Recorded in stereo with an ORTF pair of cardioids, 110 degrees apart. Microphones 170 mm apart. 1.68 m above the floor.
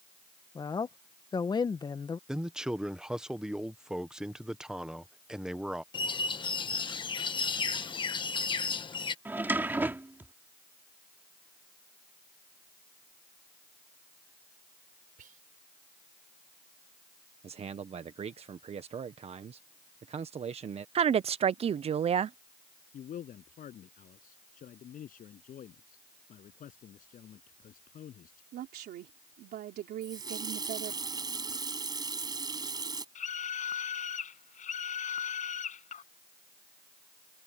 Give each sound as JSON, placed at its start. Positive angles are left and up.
{"t": 0.6, "sound": "a woman speaking", "azimuth_deg": 25}
{"t": 2.3, "sound": "a man speaking", "azimuth_deg": -5}
{"t": 5.9, "sound": "a bird", "azimuth_deg": 30}
{"t": 9.2, "sound": "a drawer", "azimuth_deg": -15}
{"t": 15.2, "sound": "whispering", "azimuth_deg": -55}
{"t": 17.4, "sound": "a man speaking", "azimuth_deg": -40}
{"t": 20.9, "sound": "a woman speaking", "azimuth_deg": -40}
{"t": 22.9, "sound": "a man speaking", "azimuth_deg": 55}
{"t": 28.5, "sound": "a woman speaking", "azimuth_deg": -70}
{"t": 30.0, "sound": "a running tap", "azimuth_deg": -25}
{"t": 33.1, "sound": "a scream", "azimuth_deg": 45}